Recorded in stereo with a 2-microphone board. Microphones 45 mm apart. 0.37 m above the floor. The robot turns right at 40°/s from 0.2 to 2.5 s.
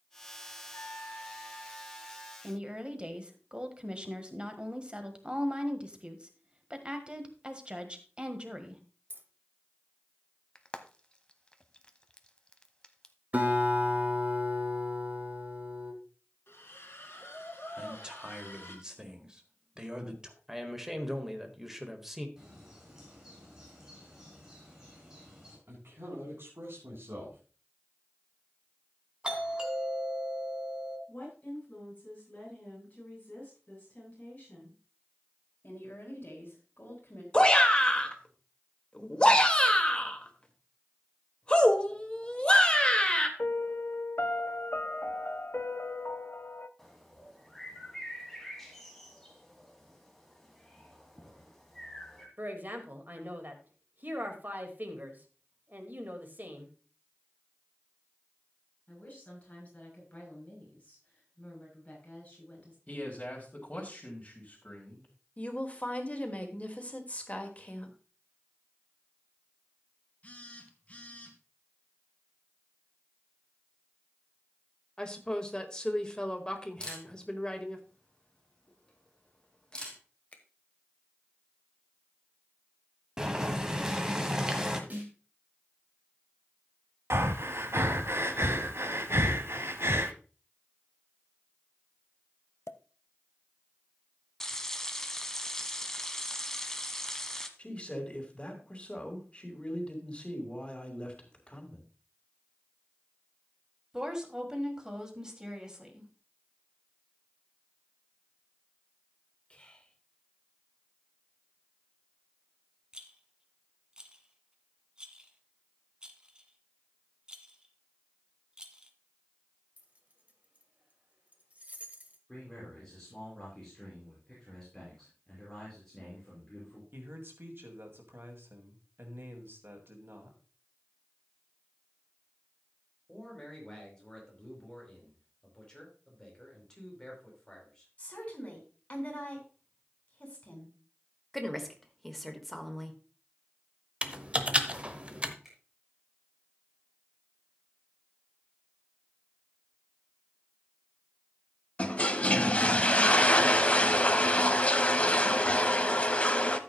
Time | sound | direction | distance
0.7 | a trumpet | 110° left | 1.2 m
2.4 | a woman speaking | 25° right (ahead or behind) | 1.5 m
9.1 | keys jangling | 50° right (ahead or behind) | 0.9 m
10.6 | frying | 20° left (ahead or behind) | 0.8 m
13.3 | a guitar | 35° right (ahead or behind) | 2 m
16.5 | a splash | 65° left (ahead or behind) | 1.9 m
17.8 | a man speaking | 15° right (ahead or behind) | 1.8 m
20.5 | a man speaking | 5° right (ahead or behind) | 1.4 m
22.4 | a bird | 10° right (ahead or behind) | 5 m
25.7 | a man speaking | 70° right (ahead or behind) | 3.5 m
29.2 | a doorbell | 20° right (ahead or behind) | 2.5 m
31.1 | a woman speaking | 35° left (ahead or behind) | 8 m
35.6 | a woman speaking | 55° left (ahead or behind) | 2.5 m
37.3 | a shout | 25° left (ahead or behind) | 1.5 m
43.4 | a piano | 55° left (ahead or behind) | 0.6 m
46.8 | a bird | 10° left (ahead or behind) | 2.5 m
52.4 | a man speaking | 45° right (ahead or behind) | 1.7 m
58.9 | a woman speaking | 35° left (ahead or behind) | 6.5 m
62.9 | a man speaking | 25° left (ahead or behind) | 2 m
65.4 | a woman speaking | 35° left (ahead or behind) | 1.5 m
70.2 | a phone buzzing | 35° left (ahead or behind) | 1.5 m
75.0 | a woman speaking | 20° left (ahead or behind) | 1.5 m
76.8 | a camera shutter | 20° left (ahead or behind) | 2.5 m
80.3 | a finger snap | 35° left (ahead or behind) | 1.2 m
83.2 | boiling | 15° right (ahead or behind) | 1.3 m
84.9 | a snare drum | 35° right (ahead or behind) | 5 m
87.1 | breathing | 65° right (ahead or behind) | 0.8 m
92.7 | a pop | 80° left | 0.5 m
94.4 | frying | 10° left (ahead or behind) | 0.9 m
97.6 | a man speaking | 25° left (ahead or behind) | 2.5 m
103.9 | a woman speaking | 15° right (ahead or behind) | 2 m
109.5 | whispering | 25° left (ahead or behind) | 1.3 m
112.9 | a rattle | 20° right (ahead or behind) | 1.0 m
119.8 | keys jangling | 30° right (ahead or behind) | 1.2 m
122.3 | a man speaking | 15° left (ahead or behind) | 5.5 m
126.9 | a man speaking | 55° right (ahead or behind) | 2 m
133.1 | a man speaking | 20° left (ahead or behind) | 5 m
138.0 | a woman speaking | 35° left (ahead or behind) | 4 m
141.3 | a woman speaking | 5° left (ahead or behind) | 1.3 m
144.0 | typing on a keyboard | 25° right (ahead or behind) | 0.8 m
145.4 | a finger snap | 5° right (ahead or behind) | 7 m
151.8 | a toilet flushing | 30° left (ahead or behind) | 0.7 m